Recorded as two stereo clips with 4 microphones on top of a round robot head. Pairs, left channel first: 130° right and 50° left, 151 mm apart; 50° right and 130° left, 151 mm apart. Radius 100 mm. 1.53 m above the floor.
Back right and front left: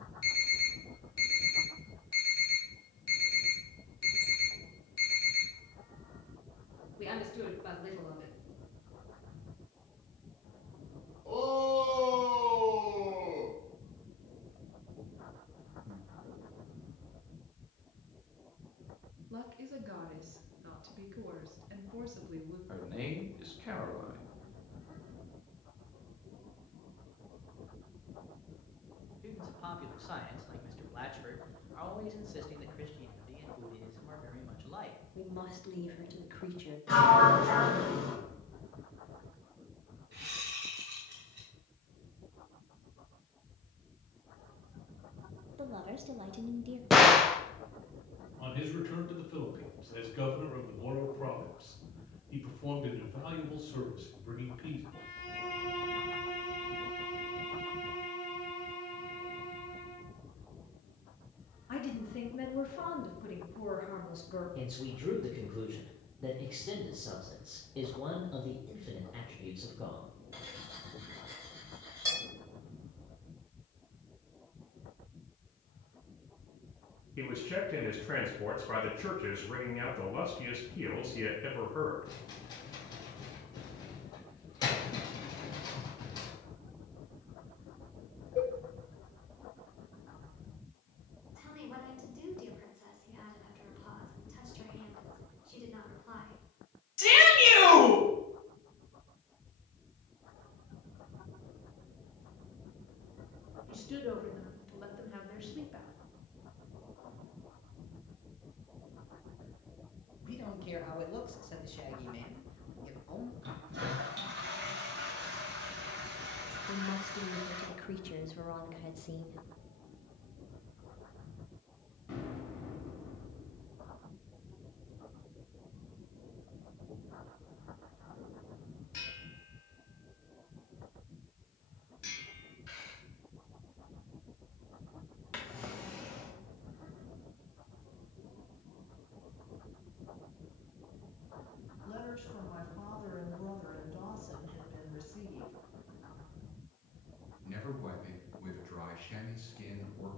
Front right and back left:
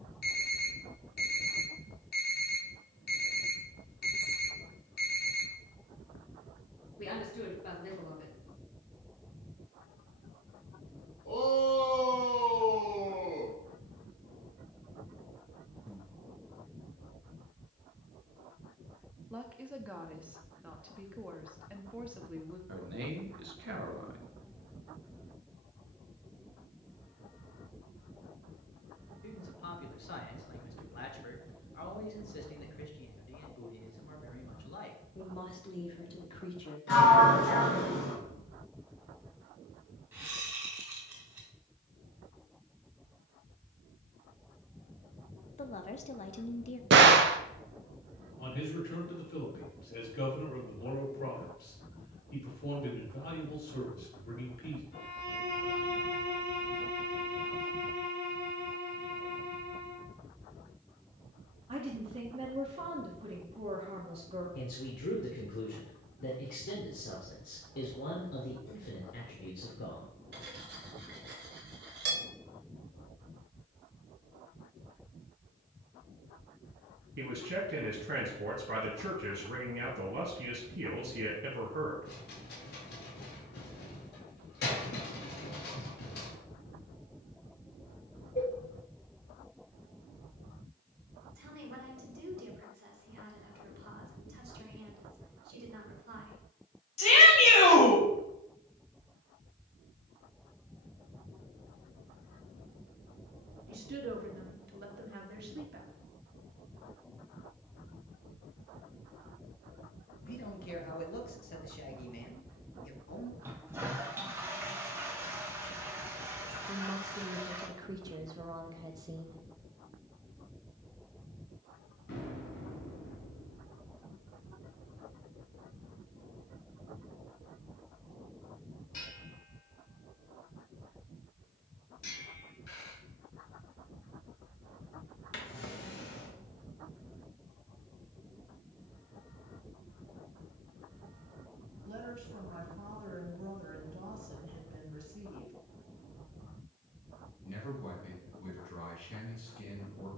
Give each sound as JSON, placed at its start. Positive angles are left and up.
{"t": 0.2, "sound": "an alarm", "azimuth_deg": -70, "distance_m": 3.0}
{"t": 7.0, "sound": "a woman speaking", "azimuth_deg": -85, "distance_m": 2.5}
{"t": 11.2, "sound": "a shout", "azimuth_deg": -65, "distance_m": 3.5}
{"t": 15.8, "sound": "breathing", "azimuth_deg": 50, "distance_m": 0.6}
{"t": 19.3, "sound": "a woman speaking", "azimuth_deg": 50, "distance_m": 0.8}
{"t": 22.7, "sound": "a man speaking", "azimuth_deg": 130, "distance_m": 1.2}
{"t": 29.2, "sound": "a man speaking", "azimuth_deg": -45, "distance_m": 1.6}
{"t": 35.1, "sound": "a woman speaking", "azimuth_deg": -105, "distance_m": 1.5}
{"t": 36.9, "sound": "a sliding door", "azimuth_deg": -50, "distance_m": 3.5}
{"t": 40.1, "sound": "a whoosh", "azimuth_deg": 65, "distance_m": 1.9}
{"t": 45.6, "sound": "a woman speaking", "azimuth_deg": -5, "distance_m": 0.8}
{"t": 46.9, "sound": "a gunshot", "azimuth_deg": 135, "distance_m": 0.6}
{"t": 48.4, "sound": "a man speaking", "azimuth_deg": -70, "distance_m": 4.0}
{"t": 54.9, "sound": "a violin", "azimuth_deg": -70, "distance_m": 4.0}
{"t": 61.7, "sound": "a woman speaking", "azimuth_deg": -175, "distance_m": 1.0}
{"t": 64.5, "sound": "a man speaking", "azimuth_deg": -35, "distance_m": 1.4}
{"t": 70.3, "sound": "cutlery clinking", "azimuth_deg": 120, "distance_m": 1.7}
{"t": 77.2, "sound": "a man speaking", "azimuth_deg": 150, "distance_m": 2.0}
{"t": 82.0, "sound": "a rattle", "azimuth_deg": -70, "distance_m": 2.0}
{"t": 88.3, "sound": "a cowbell", "azimuth_deg": -100, "distance_m": 1.9}
{"t": 91.3, "sound": "a woman speaking", "azimuth_deg": 130, "distance_m": 2.5}
{"t": 97.0, "sound": "a shout", "azimuth_deg": -100, "distance_m": 2.5}
{"t": 103.7, "sound": "a woman speaking", "azimuth_deg": 140, "distance_m": 1.7}
{"t": 110.2, "sound": "a man speaking", "azimuth_deg": -75, "distance_m": 1.5}
{"t": 113.4, "sound": "a toilet flushing", "azimuth_deg": 60, "distance_m": 0.6}
{"t": 116.7, "sound": "a woman speaking", "azimuth_deg": -160, "distance_m": 0.8}
{"t": 122.1, "sound": "an explosion", "azimuth_deg": -60, "distance_m": 3.5}
{"t": 128.9, "sound": "a bell", "azimuth_deg": -90, "distance_m": 3.5}
{"t": 132.7, "sound": "a dropped coin", "azimuth_deg": -60, "distance_m": 4.0}
{"t": 135.3, "sound": "a drawer", "azimuth_deg": -55, "distance_m": 0.8}
{"t": 141.8, "sound": "a woman speaking", "azimuth_deg": 170, "distance_m": 1.5}
{"t": 147.4, "sound": "a man speaking", "azimuth_deg": -95, "distance_m": 3.0}